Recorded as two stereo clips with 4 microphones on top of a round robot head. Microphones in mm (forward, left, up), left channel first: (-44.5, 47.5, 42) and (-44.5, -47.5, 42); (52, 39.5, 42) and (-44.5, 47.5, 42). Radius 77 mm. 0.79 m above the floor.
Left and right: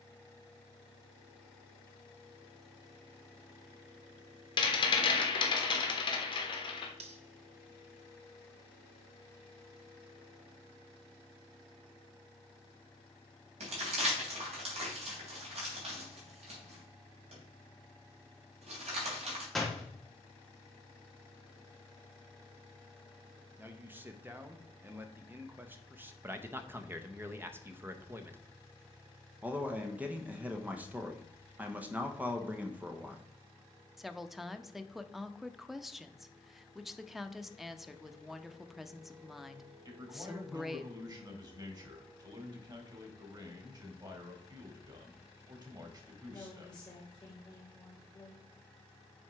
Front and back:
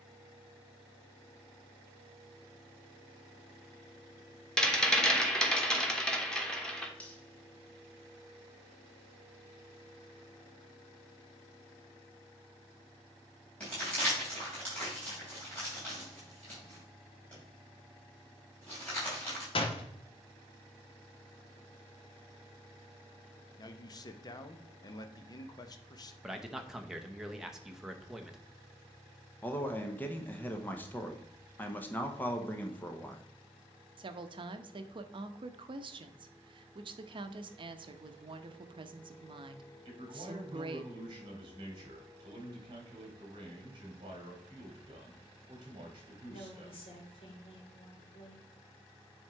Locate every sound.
4.6 s a rattle: 75° left, 1.7 m
7.0 s cutlery clinking: 85° right, 0.8 m
13.6 s crumpling: 85° right, 3 m
19.6 s a door slam: straight ahead, 1.0 m
23.6 s a man speaking: 30° right, 0.8 m
26.2 s a man speaking: 105° right, 0.8 m
29.4 s a man speaking: 40° right, 0.9 m
34.0 s a woman speaking: straight behind, 0.7 m
39.9 s a man speaking: 135° right, 2 m
46.3 s a woman speaking: 5° left, 3 m